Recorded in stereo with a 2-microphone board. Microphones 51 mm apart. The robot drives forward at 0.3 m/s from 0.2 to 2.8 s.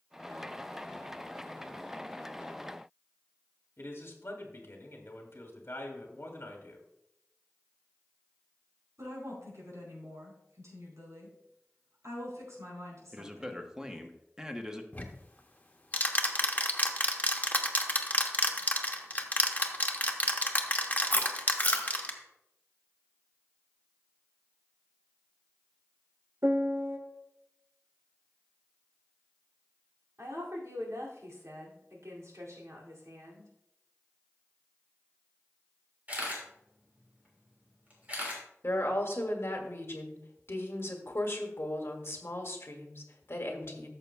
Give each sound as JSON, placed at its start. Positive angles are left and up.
{"t": 3.8, "sound": "a man speaking", "side_deg": 50, "distance_m": 1.8}
{"t": 9.0, "sound": "a woman speaking", "side_deg": -75, "distance_m": 5.0}
{"t": 13.1, "sound": "a man speaking", "side_deg": -10, "distance_m": 1.0}
{"t": 14.9, "sound": "ticking", "side_deg": 35, "distance_m": 0.9}
{"t": 21.1, "sound": "chewing", "side_deg": 35, "distance_m": 1.4}
{"t": 26.4, "sound": "a piano", "side_deg": -50, "distance_m": 0.9}
{"t": 30.2, "sound": "a woman speaking", "side_deg": -70, "distance_m": 2.0}
{"t": 36.1, "sound": "a camera shutter", "side_deg": -30, "distance_m": 3.0}
{"t": 38.6, "sound": "a woman speaking", "side_deg": 55, "distance_m": 1.5}